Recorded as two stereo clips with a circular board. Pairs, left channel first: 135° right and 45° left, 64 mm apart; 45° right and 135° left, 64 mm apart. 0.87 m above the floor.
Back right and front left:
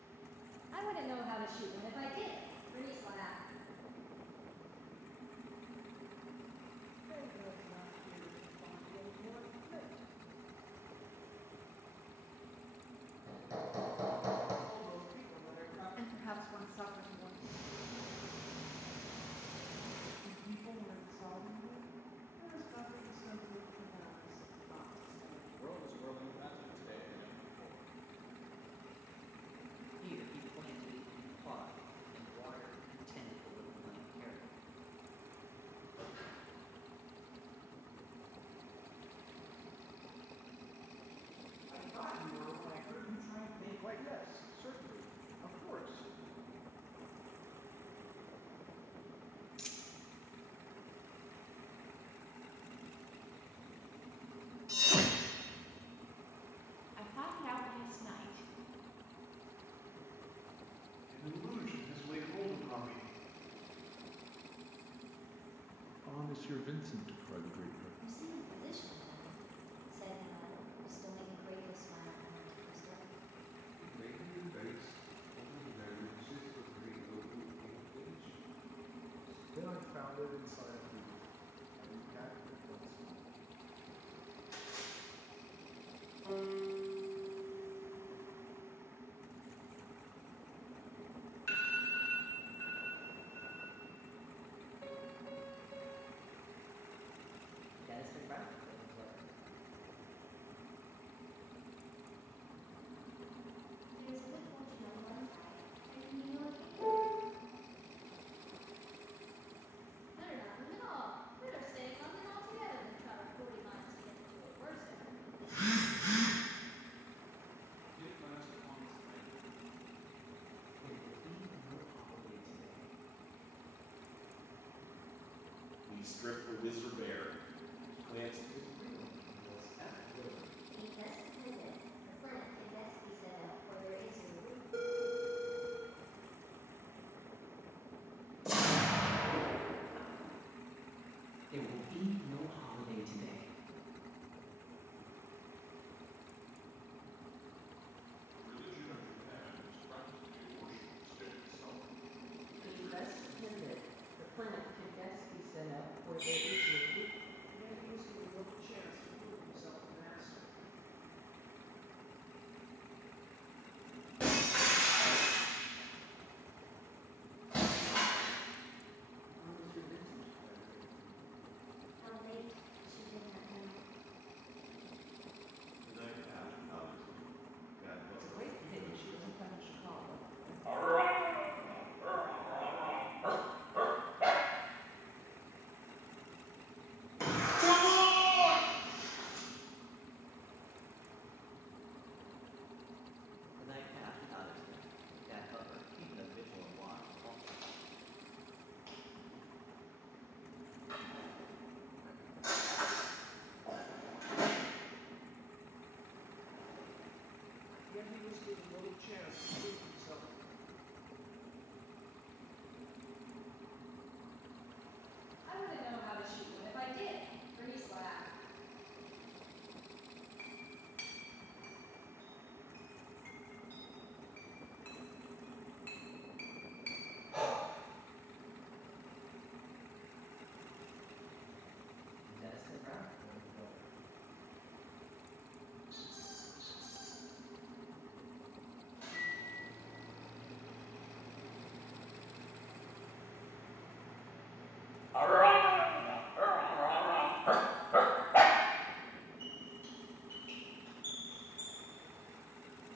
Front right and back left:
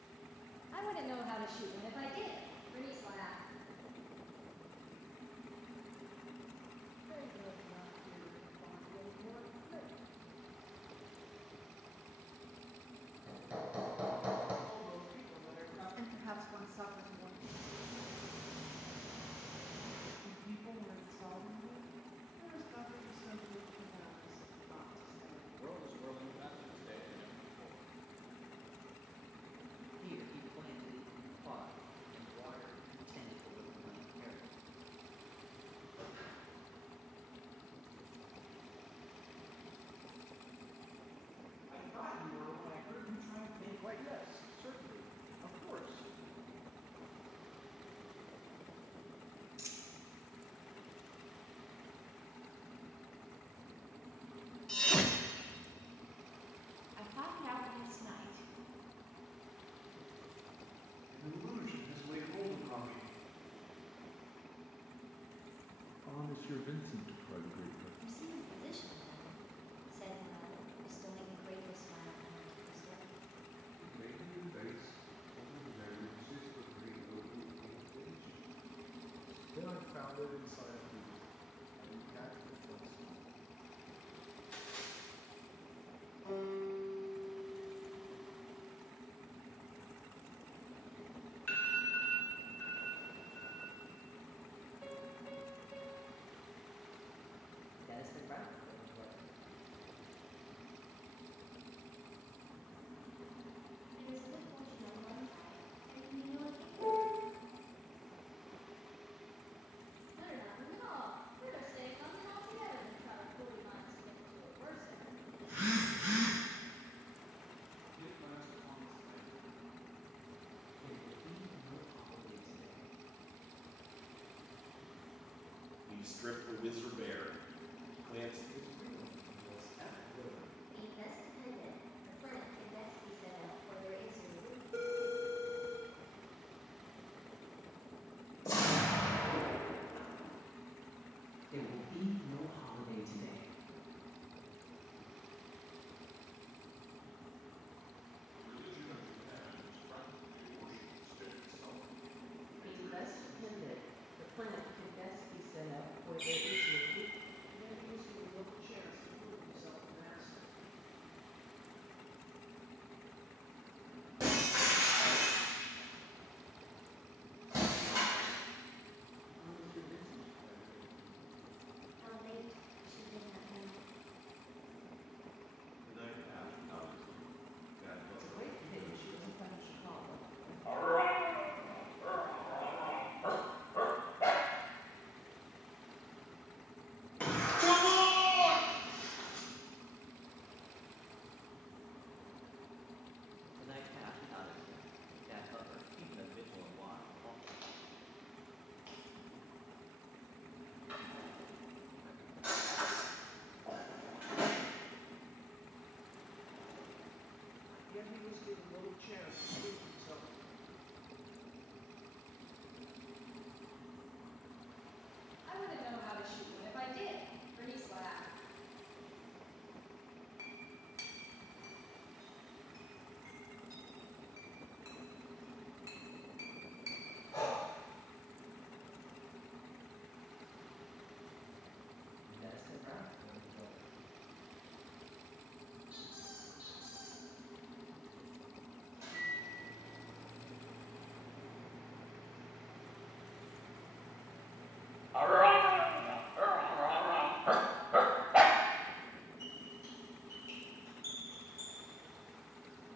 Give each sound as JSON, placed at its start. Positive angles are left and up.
{"t": 0.7, "sound": "a woman speaking", "azimuth_deg": -15, "distance_m": 0.5}
{"t": 7.1, "sound": "a woman speaking", "azimuth_deg": -65, "distance_m": 0.6}
{"t": 13.3, "sound": "hammering", "azimuth_deg": 75, "distance_m": 1.5}
{"t": 14.6, "sound": "a woman speaking", "azimuth_deg": -115, "distance_m": 1.8}
{"t": 16.0, "sound": "a woman speaking", "azimuth_deg": 175, "distance_m": 0.7}
{"t": 17.4, "sound": "ticking", "azimuth_deg": -155, "distance_m": 2.0}
{"t": 20.2, "sound": "a woman speaking", "azimuth_deg": -145, "distance_m": 1.3}
{"t": 25.5, "sound": "a man speaking", "azimuth_deg": -160, "distance_m": 0.9}
{"t": 30.0, "sound": "a man speaking", "azimuth_deg": 160, "distance_m": 0.8}
{"t": 36.0, "sound": "a whoosh", "azimuth_deg": 175, "distance_m": 3.0}
{"t": 41.7, "sound": "a woman speaking", "azimuth_deg": -115, "distance_m": 3.0}
{"t": 43.8, "sound": "a man speaking", "azimuth_deg": -175, "distance_m": 0.8}
{"t": 49.6, "sound": "a dropped coin", "azimuth_deg": 150, "distance_m": 0.6}
{"t": 54.7, "sound": "a thud", "azimuth_deg": 35, "distance_m": 0.6}
{"t": 57.0, "sound": "a woman speaking", "azimuth_deg": 170, "distance_m": 0.9}
{"t": 61.1, "sound": "a man speaking", "azimuth_deg": 155, "distance_m": 1.9}
{"t": 66.1, "sound": "a man speaking", "azimuth_deg": -55, "distance_m": 0.6}
{"t": 68.0, "sound": "a woman speaking", "azimuth_deg": 40, "distance_m": 1.2}
{"t": 73.8, "sound": "a man speaking", "azimuth_deg": 175, "distance_m": 3.0}
{"t": 79.5, "sound": "a man speaking", "azimuth_deg": 15, "distance_m": 0.8}
{"t": 84.5, "sound": "a splash", "azimuth_deg": -115, "distance_m": 1.2}
{"t": 86.2, "sound": "a guitar", "azimuth_deg": -25, "distance_m": 2.0}
{"t": 91.5, "sound": "an alarm", "azimuth_deg": -100, "distance_m": 1.4}
{"t": 94.8, "sound": "a piano", "azimuth_deg": 80, "distance_m": 1.2}
{"t": 97.8, "sound": "a man speaking", "azimuth_deg": -10, "distance_m": 0.9}
{"t": 103.8, "sound": "a woman speaking", "azimuth_deg": -150, "distance_m": 2.0}
{"t": 106.8, "sound": "a piano", "azimuth_deg": 130, "distance_m": 3.0}
{"t": 110.2, "sound": "a woman speaking", "azimuth_deg": 145, "distance_m": 2.0}
{"t": 115.4, "sound": "a phone buzzing", "azimuth_deg": -170, "distance_m": 2.0}
{"t": 117.9, "sound": "a man speaking", "azimuth_deg": 120, "distance_m": 3.0}
{"t": 120.8, "sound": "a woman speaking", "azimuth_deg": -90, "distance_m": 1.4}
{"t": 125.9, "sound": "a man speaking", "azimuth_deg": -150, "distance_m": 1.4}
{"t": 128.5, "sound": "a man speaking", "azimuth_deg": -135, "distance_m": 1.7}
{"t": 130.7, "sound": "a woman speaking", "azimuth_deg": -130, "distance_m": 3.0}
{"t": 134.7, "sound": "a phone ringing", "azimuth_deg": 85, "distance_m": 0.8}
{"t": 138.4, "sound": "an explosion", "azimuth_deg": -40, "distance_m": 1.9}
{"t": 141.5, "sound": "a woman speaking", "azimuth_deg": -30, "distance_m": 1.9}
{"t": 148.3, "sound": "a man speaking", "azimuth_deg": 160, "distance_m": 3.0}
{"t": 152.6, "sound": "a woman speaking", "azimuth_deg": 85, "distance_m": 1.0}
{"t": 156.2, "sound": "a bird", "azimuth_deg": -135, "distance_m": 3.0}
{"t": 157.5, "sound": "a woman speaking", "azimuth_deg": 170, "distance_m": 1.4}
{"t": 164.2, "sound": "breaking glass", "azimuth_deg": 155, "distance_m": 3.0}
{"t": 169.4, "sound": "a man speaking", "azimuth_deg": 170, "distance_m": 1.8}
{"t": 172.0, "sound": "a woman speaking", "azimuth_deg": -145, "distance_m": 1.8}
{"t": 175.8, "sound": "a man speaking", "azimuth_deg": 70, "distance_m": 1.4}
{"t": 178.1, "sound": "a woman speaking", "azimuth_deg": -15, "distance_m": 1.3}
{"t": 180.7, "sound": "a dog barking", "azimuth_deg": -10, "distance_m": 1.5}
{"t": 187.2, "sound": "a shout", "azimuth_deg": -110, "distance_m": 2.5}
{"t": 193.6, "sound": "a man speaking", "azimuth_deg": 80, "distance_m": 1.0}
{"t": 197.4, "sound": "a crack", "azimuth_deg": 80, "distance_m": 2.0}
{"t": 200.9, "sound": "a drawer", "azimuth_deg": -160, "distance_m": 3.0}
{"t": 207.9, "sound": "a woman speaking", "azimuth_deg": -100, "distance_m": 0.9}
{"t": 209.3, "sound": "a thud", "azimuth_deg": 90, "distance_m": 2.5}
{"t": 215.4, "sound": "a woman speaking", "azimuth_deg": -130, "distance_m": 2.0}
{"t": 220.4, "sound": "a clink", "azimuth_deg": 165, "distance_m": 1.0}
{"t": 227.3, "sound": "breathing", "azimuth_deg": -30, "distance_m": 1.7}
{"t": 232.3, "sound": "a man speaking", "azimuth_deg": 100, "distance_m": 3.5}
{"t": 235.9, "sound": "a squeak", "azimuth_deg": 70, "distance_m": 1.5}
{"t": 238.9, "sound": "a microwave", "azimuth_deg": 170, "distance_m": 2.0}
{"t": 245.1, "sound": "a dog barking", "azimuth_deg": -160, "distance_m": 0.8}
{"t": 249.4, "sound": "a squeak", "azimuth_deg": 170, "distance_m": 3.0}